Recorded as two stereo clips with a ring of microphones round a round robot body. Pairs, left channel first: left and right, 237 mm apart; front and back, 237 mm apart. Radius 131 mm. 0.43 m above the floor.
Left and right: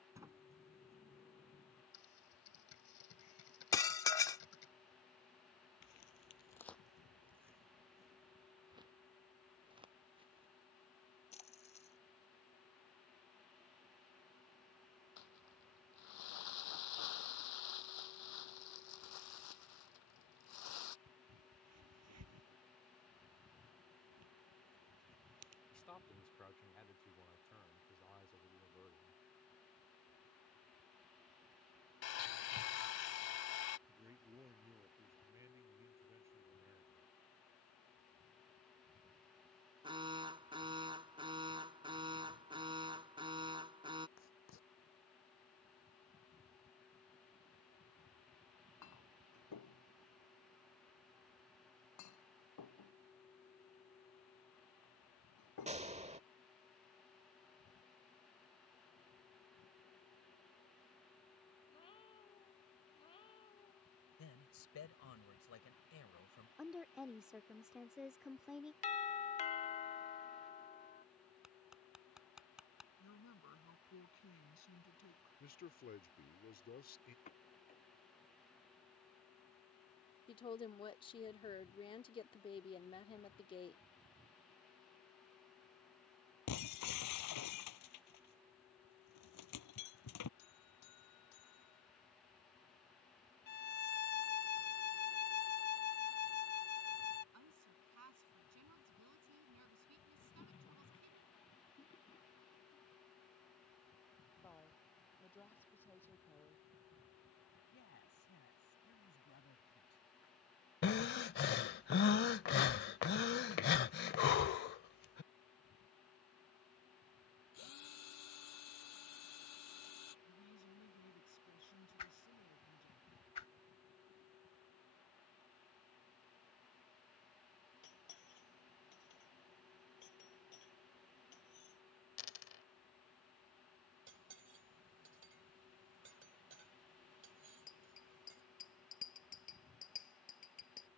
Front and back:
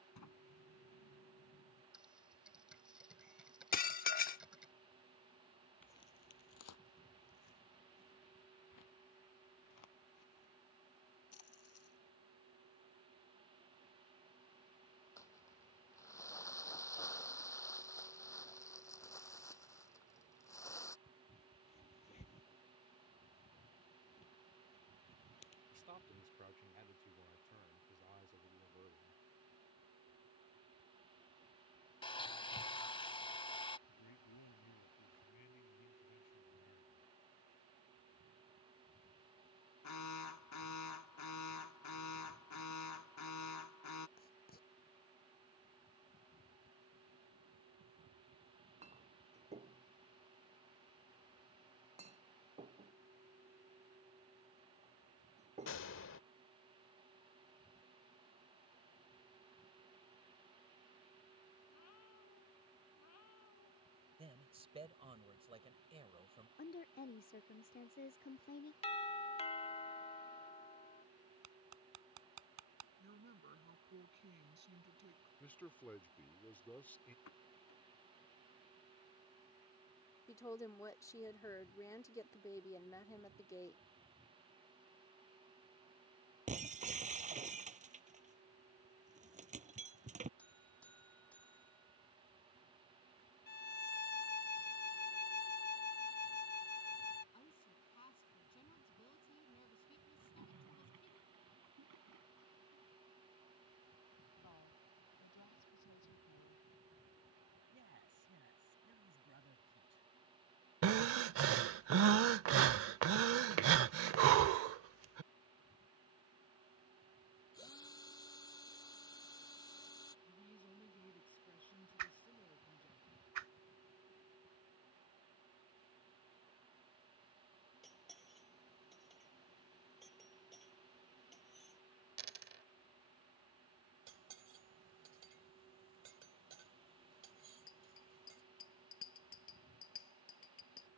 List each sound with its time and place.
0.1 s a sliding door: 10° right
1.9 s typing on a keyboard: 95° left
3.7 s dishes clattering: 20° left
5.8 s footsteps: 85° left; by 10.5 s 20° right
11.3 s a splash: 25° left
15.2 s crumpling: 80° left
21.1 s a crack: 70° right
25.7 s a man speaking: 175° left
32.0 s a blender: 70° left
33.9 s a man speaking: 10° right
39.8 s an alarm: 20° right
44.2 s writing: 55° left
48.8 s a clink: 115° left
55.7 s a gunshot: 30° right
61.7 s a cat meowing: 20° left
64.2 s a man speaking: 115° left
66.6 s a woman speaking: 5° right
68.8 s a doorbell: 50° left
71.4 s cutlery clinking: straight behind
73.0 s a woman speaking: 135° left
75.4 s a man speaking: 80° left
77.2 s a pop: 30° left
80.3 s a woman speaking: 60° left
86.5 s breaking glass: 120° left
90.4 s a buzzer: 85° left
93.5 s a violin: 45° left
97.3 s a woman speaking: 70° right
100.2 s a splash: 160° left
104.4 s a woman speaking: 5° left
107.7 s a man speaking: 140° left
110.8 s breathing: 145° left
117.5 s a drill: 75° left
120.2 s a woman speaking: 85° left
122.0 s a whoosh: 160° left
127.8 s cutlery clinking: 90° left
132.2 s a dropped coin: 130° left
134.1 s cutlery clinking: 135° right
137.7 s a bicycle bell: 35° left